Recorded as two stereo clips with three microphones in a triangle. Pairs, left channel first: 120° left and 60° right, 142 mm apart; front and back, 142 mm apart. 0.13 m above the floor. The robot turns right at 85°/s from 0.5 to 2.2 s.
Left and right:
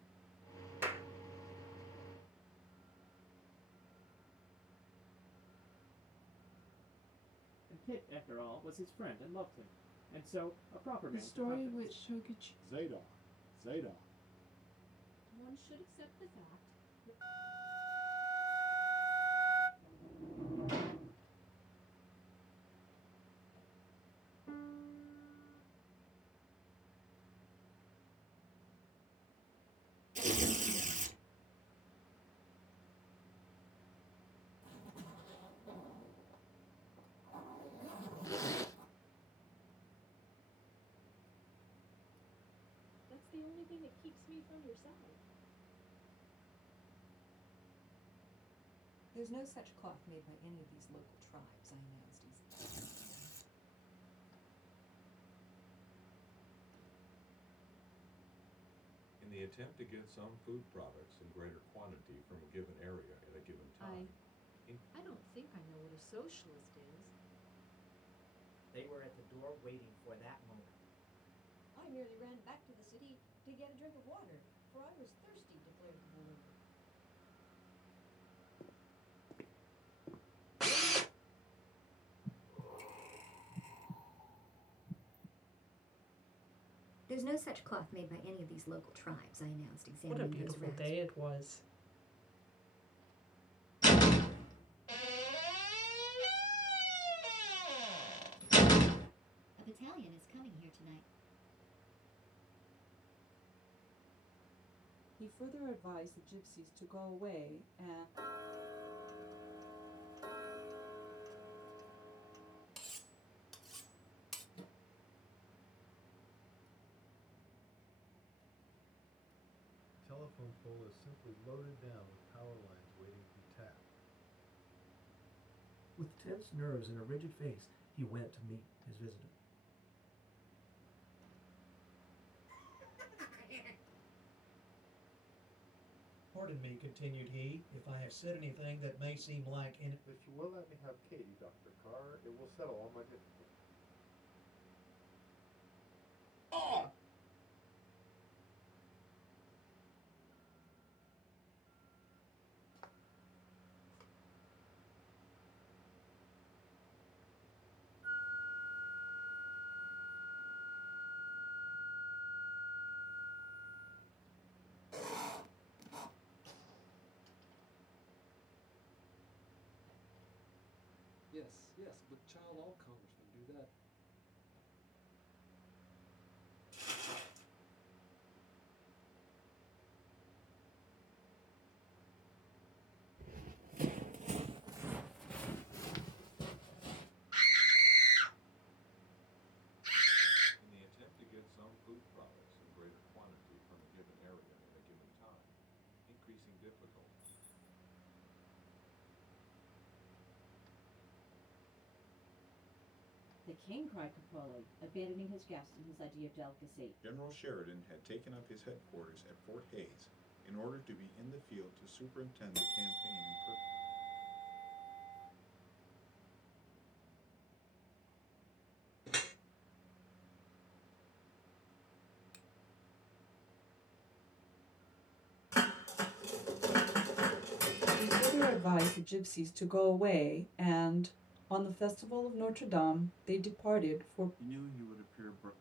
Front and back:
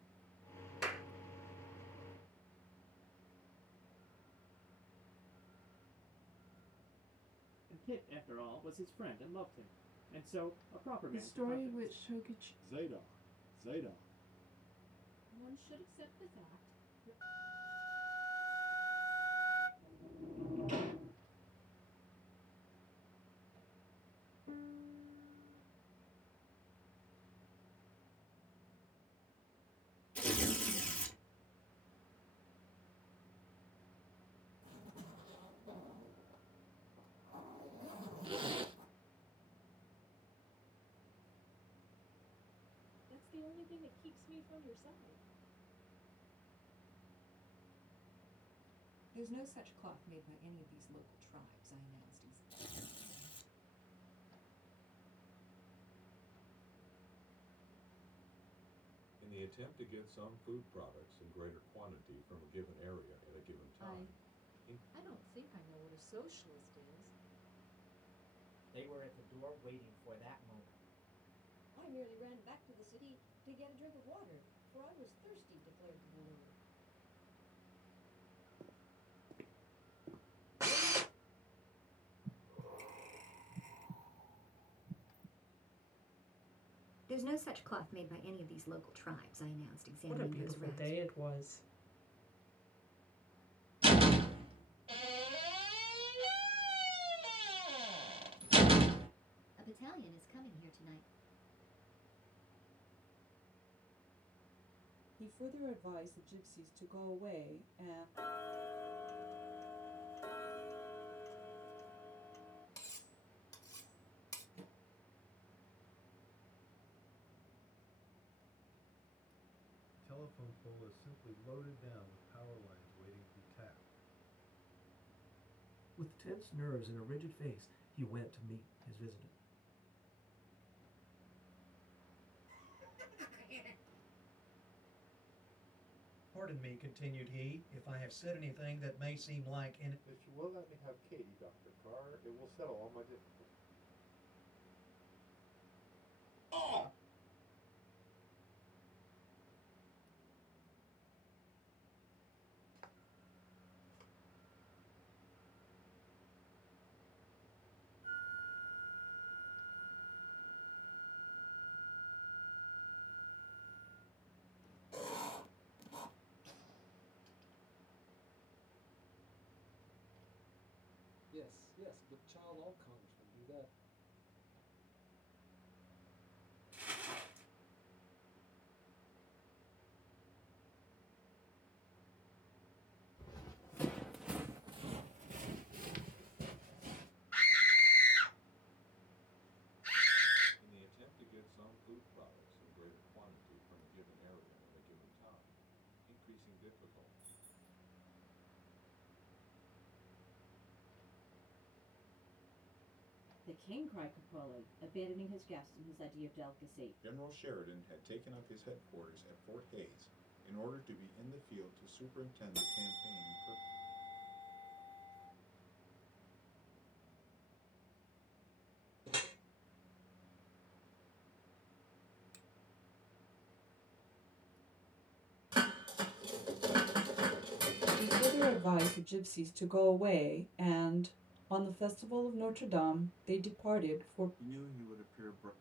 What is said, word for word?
And Kit, after all, was his friend and loved him, and so a proper man. The story which Shokichi... Zadok. Zadok. One should accept the fact that... That's the only thing that keeps me from your side. There's no such cloth made by any of these local tribes, I announced easily. In the attempt to get some food products in greater quantity from a given area at a given time. I, I don't think I know what a socialist is. They were at the door waiting for that moment. I merely ran back to the city to get a drink of water, for I was thirsty, declared the woman. There's no such cloth made by any of these local tribes, I announced, examining those rags. What a beautiful day it was. A battalion is coming here tonight. He further advised the gypsies to go away and... The telephone pole is simply loaded down with power lines waiting to be tapped. With tense nerves and a rigid face, he went to meet his visitor. Pardon me, continued he, if I have said anything that may seem like in... If you will let me have Katie, Doctor Carr, it will settle all my difficulties. Oh! Yes, yes, but child, all congressmen do that. In the attempt to get some food products in greater quantity from a given area at a given time, increasing difficulty. The king, cried Capolo, abandoning his guest and his idea of delicacy. General Sheridan had taken up his headquarters at Fort Hays in order to be in the field to superintend the campaign in He further advised the gypsies to go away and... On the festival of Notre Dame, they departed for... He knew he would appear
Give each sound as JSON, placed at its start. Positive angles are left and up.
{"t": 0.8, "sound": "a clap", "azimuth_deg": -100, "distance_m": 0.8}
{"t": 7.7, "sound": "a man speaking", "azimuth_deg": 180, "distance_m": 3.0}
{"t": 11.1, "sound": "a woman speaking", "azimuth_deg": 135, "distance_m": 1.1}
{"t": 12.6, "sound": "a man speaking", "azimuth_deg": -175, "distance_m": 3.0}
{"t": 15.3, "sound": "a woman speaking", "azimuth_deg": 180, "distance_m": 3.0}
{"t": 17.2, "sound": "a flute", "azimuth_deg": -30, "distance_m": 0.5}
{"t": 19.8, "sound": "a sliding door", "azimuth_deg": 180, "distance_m": 3.5}
{"t": 24.5, "sound": "a piano", "azimuth_deg": 175, "distance_m": 4.5}
{"t": 30.1, "sound": "tearing paper", "azimuth_deg": -75, "distance_m": 1.3}
{"t": 34.6, "sound": "a zipper", "azimuth_deg": 175, "distance_m": 4.0}
{"t": 38.2, "sound": "a zipper", "azimuth_deg": 170, "distance_m": 0.5}
{"t": 43.1, "sound": "a woman speaking", "azimuth_deg": -160, "distance_m": 3.5}
{"t": 49.1, "sound": "a woman speaking", "azimuth_deg": -175, "distance_m": 3.0}
{"t": 52.5, "sound": "tearing paper", "azimuth_deg": 55, "distance_m": 0.6}
{"t": 59.2, "sound": "a man speaking", "azimuth_deg": -145, "distance_m": 3.0}
{"t": 63.8, "sound": "a woman speaking", "azimuth_deg": -160, "distance_m": 1.2}
{"t": 68.7, "sound": "a man speaking", "azimuth_deg": -175, "distance_m": 1.3}
{"t": 71.8, "sound": "a woman speaking", "azimuth_deg": -160, "distance_m": 4.0}
{"t": 78.6, "sound": "footsteps", "azimuth_deg": 140, "distance_m": 0.5}
{"t": 80.6, "sound": "a drill", "azimuth_deg": -155, "distance_m": 1.6}
{"t": 82.2, "sound": "breathing", "azimuth_deg": 175, "distance_m": 2.5}
{"t": 87.1, "sound": "a woman speaking", "azimuth_deg": 70, "distance_m": 1.2}
{"t": 90.1, "sound": "a woman speaking", "azimuth_deg": 35, "distance_m": 1.1}
{"t": 93.8, "sound": "a door slam", "azimuth_deg": 165, "distance_m": 1.3}
{"t": 99.6, "sound": "a woman speaking", "azimuth_deg": -65, "distance_m": 1.9}
{"t": 105.2, "sound": "a woman speaking", "azimuth_deg": -160, "distance_m": 4.0}
{"t": 108.2, "sound": "ticking", "azimuth_deg": -40, "distance_m": 0.5}
{"t": 112.8, "sound": "cutlery clinking", "azimuth_deg": 35, "distance_m": 0.8}
{"t": 114.5, "sound": "a microwave", "azimuth_deg": 165, "distance_m": 2.0}
{"t": 120.0, "sound": "a man speaking", "azimuth_deg": 35, "distance_m": 1.1}
{"t": 126.0, "sound": "a man speaking", "azimuth_deg": 60, "distance_m": 1.2}
{"t": 132.5, "sound": "laughter", "azimuth_deg": -170, "distance_m": 3.5}
{"t": 136.3, "sound": "a man speaking", "azimuth_deg": -80, "distance_m": 2.0}
{"t": 140.1, "sound": "a man speaking", "azimuth_deg": -170, "distance_m": 3.5}
{"t": 146.5, "sound": "a shout", "azimuth_deg": -160, "distance_m": 3.5}
{"t": 152.8, "sound": "footsteps", "azimuth_deg": 175, "distance_m": 0.8}
{"t": 158.0, "sound": "a flute", "azimuth_deg": -170, "distance_m": 4.0}
{"t": 164.9, "sound": "writing", "azimuth_deg": 35, "distance_m": 1.0}
{"t": 166.4, "sound": "a gunshot", "azimuth_deg": -170, "distance_m": 3.0}
{"t": 171.3, "sound": "a man speaking", "azimuth_deg": -150, "distance_m": 2.0}
{"t": 176.7, "sound": "crumpling", "azimuth_deg": -110, "distance_m": 1.9}
{"t": 183.2, "sound": "running footsteps", "azimuth_deg": -60, "distance_m": 0.9}
{"t": 187.3, "sound": "a scream", "azimuth_deg": -65, "distance_m": 1.6}
{"t": 190.6, "sound": "a man speaking", "azimuth_deg": -155, "distance_m": 4.0}
{"t": 197.2, "sound": "keys jangling", "azimuth_deg": -155, "distance_m": 3.5}
{"t": 203.5, "sound": "a woman speaking", "azimuth_deg": -175, "distance_m": 3.0}
{"t": 207.0, "sound": "a man speaking", "azimuth_deg": -155, "distance_m": 1.4}
{"t": 212.5, "sound": "a bell", "azimuth_deg": -150, "distance_m": 3.0}
{"t": 219.1, "sound": "dripping", "azimuth_deg": -150, "distance_m": 1.9}
{"t": 222.3, "sound": "a finger snap", "azimuth_deg": -175, "distance_m": 1.1}
{"t": 225.5, "sound": "dishes clattering", "azimuth_deg": 170, "distance_m": 1.0}
{"t": 228.0, "sound": "a woman speaking", "azimuth_deg": -160, "distance_m": 2.5}
{"t": 234.4, "sound": "a man speaking", "azimuth_deg": -130, "distance_m": 1.4}